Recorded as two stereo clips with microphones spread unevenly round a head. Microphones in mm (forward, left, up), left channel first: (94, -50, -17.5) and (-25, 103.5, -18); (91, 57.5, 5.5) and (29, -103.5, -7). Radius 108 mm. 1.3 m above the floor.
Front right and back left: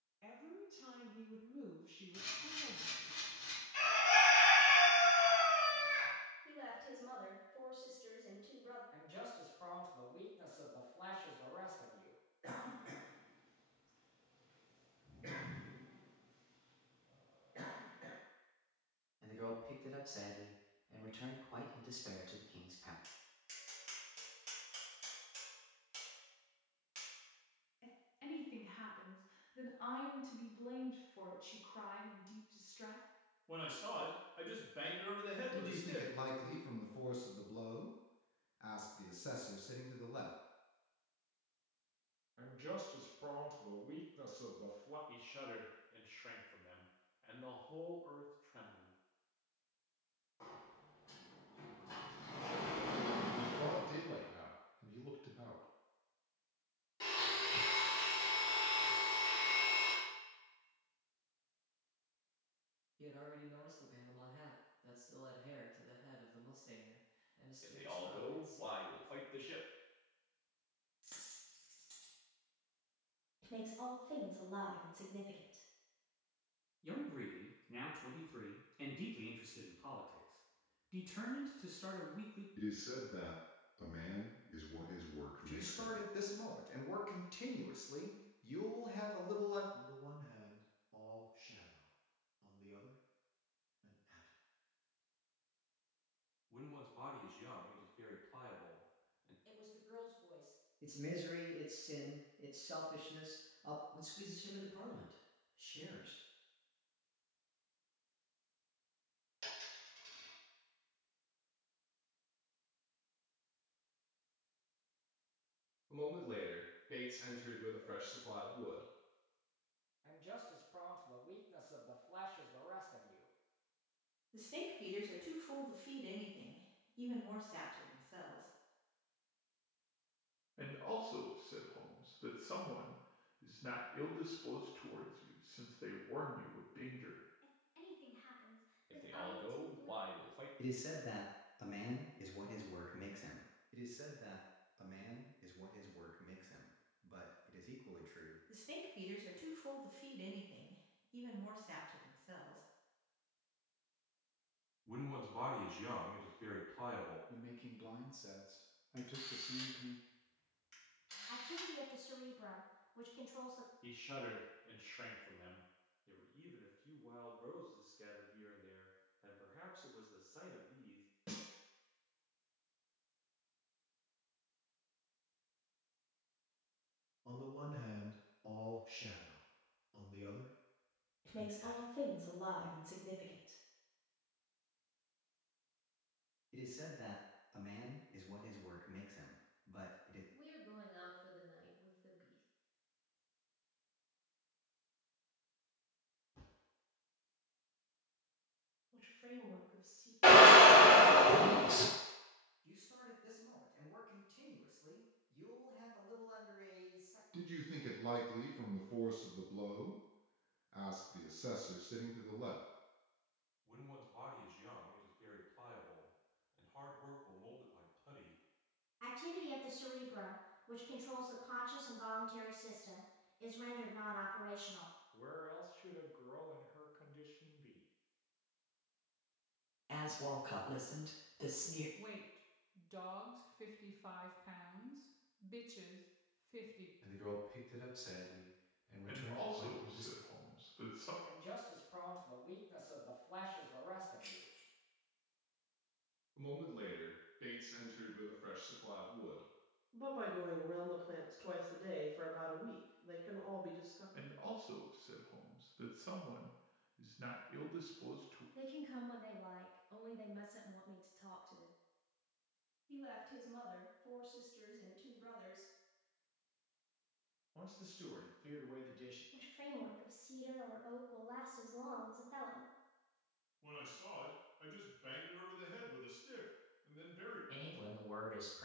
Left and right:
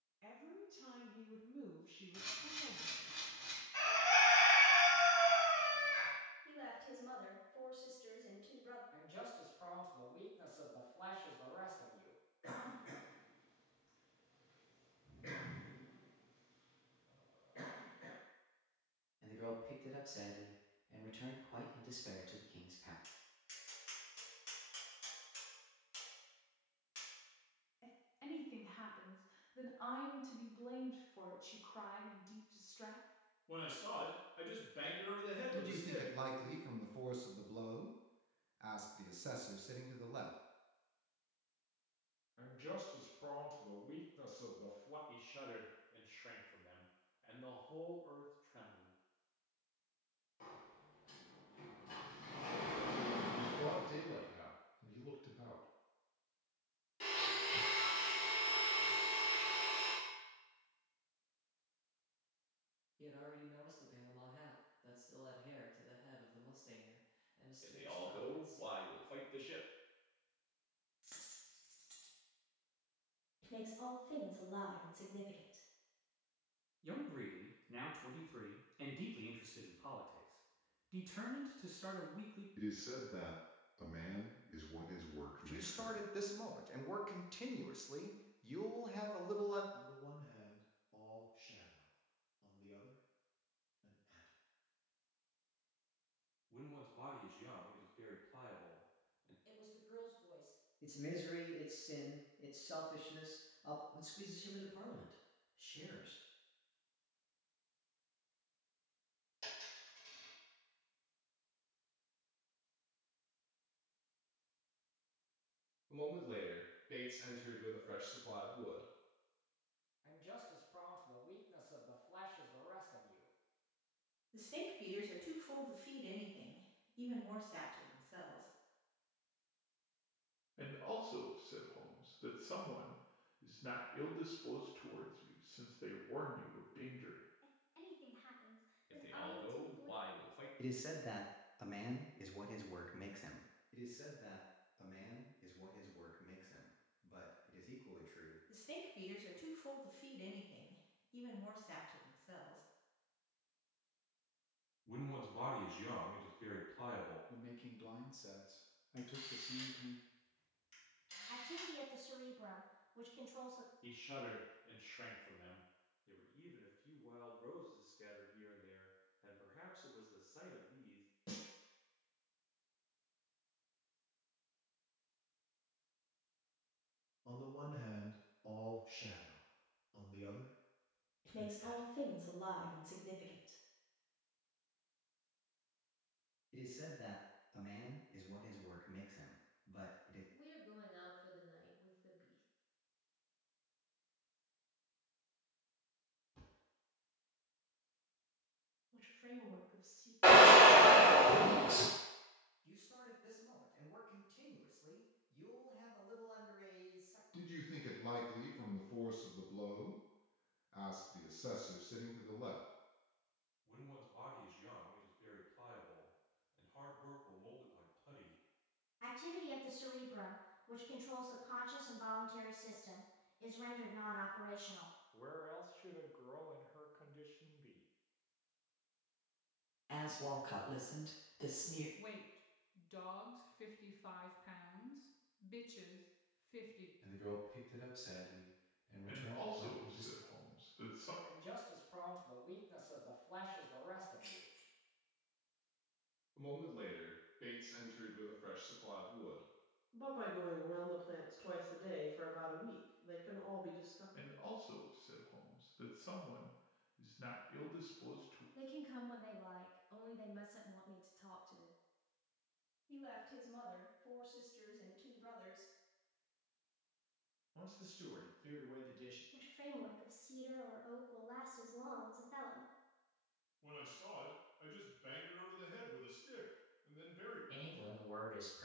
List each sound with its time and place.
0.2 s a woman speaking: 155° right, 0.9 m
2.1 s a camera shutter: 20° right, 1.5 m
3.7 s a bird: 5° right, 0.7 m
6.5 s a woman speaking: 160° right, 0.9 m
8.9 s a man speaking: 20° left, 1.4 m
12.4 s a cough: 80° left, 1.4 m
19.2 s a man speaking: 55° left, 1.7 m
23.0 s tapping: 80° left, 0.9 m
27.8 s a woman speaking: 5° right, 0.8 m
33.5 s a man speaking: 50° left, 1.1 m
35.5 s a man speaking: 90° right, 0.5 m
42.4 s a man speaking: 100° left, 0.8 m
45.1 s a man speaking: 50° left, 1.3 m
50.4 s a sliding door: 25° left, 0.6 m
53.3 s a man speaking: 50° left, 0.9 m
57.0 s a blender: 15° left, 1.3 m
63.0 s a man speaking: 170° left, 0.9 m
67.6 s a man speaking: 30° left, 1.2 m
71.0 s a dropped coin: 160° left, 0.7 m
73.4 s a woman speaking: 60° left, 1.6 m
76.8 s a man speaking: 150° right, 1.1 m
82.6 s a man speaking: 25° right, 1.4 m
85.4 s a man speaking: 20° right, 0.6 m
89.7 s a man speaking: 125° left, 0.9 m
96.5 s a man speaking: 40° left, 1.7 m
99.5 s a woman speaking: 30° left, 1.5 m
100.8 s a man speaking: 90° left, 0.7 m
103.9 s a man speaking: 125° left, 1.7 m
109.4 s a dropped coin: 115° left, 1.6 m
115.9 s a man speaking: 155° right, 1.1 m
120.0 s a man speaking: 75° left, 1.6 m
124.3 s a woman speaking: 165° right, 0.8 m
130.6 s a man speaking: 50° left, 1.2 m
137.4 s a woman speaking: 5° right, 0.9 m
138.9 s a man speaking: 60° left, 0.6 m
140.6 s a man speaking: 20° right, 0.5 m
143.7 s a man speaking: 120° left, 0.6 m
148.5 s a woman speaking: 95° left, 0.7 m
154.9 s a man speaking: 45° left, 2.0 m
157.3 s a man speaking: 50° left, 1.1 m
159.0 s a camera shutter: 35° left, 1.7 m
161.3 s a woman speaking: 55° right, 0.7 m
163.8 s a man speaking: 25° left, 1.0 m
166.1 s a man speaking: 45° left, 1.1 m
171.3 s a snare drum: 45° left, 1.2 m
177.2 s a man speaking: 60° left, 1.3 m
181.2 s a woman speaking: 30° left, 1.0 m
186.5 s a man speaking: 45° left, 1.9 m
190.3 s a woman speaking: 45° left, 1.0 m
196.3 s a thud: 5° left, 1.0 m
198.9 s a woman speaking: 150° right, 0.8 m
200.2 s a drill: 5° right, 1.3 m
202.6 s a man speaking: 120° left, 1.6 m
207.3 s a man speaking: 95° left, 0.5 m
213.7 s a man speaking: 65° left, 1.5 m
219.0 s a woman speaking: 125° left, 1.7 m
225.1 s a man speaking: 10° right, 0.6 m
229.9 s a woman speaking: 65° left, 1.3 m
232.0 s a woman speaking: 55° left, 0.5 m
237.0 s a man speaking: 40° left, 1.8 m
239.1 s a man speaking: 40° left, 1.6 m
241.2 s a man speaking: straight ahead, 1.4 m
244.2 s keys jangling: 35° left, 1.2 m
246.4 s a man speaking: 155° left, 0.9 m
249.9 s a woman speaking: 170° right, 0.8 m
254.1 s a man speaking: 95° left, 0.6 m
258.6 s a woman speaking: 90° left, 0.9 m
262.9 s a woman speaking: 145° left, 1.2 m
267.6 s a man speaking: 145° right, 0.8 m
269.3 s a woman speaking: 60° left, 1.4 m
273.6 s a man speaking: 65° left, 1.6 m
277.5 s a man speaking: 65° left, 1.5 m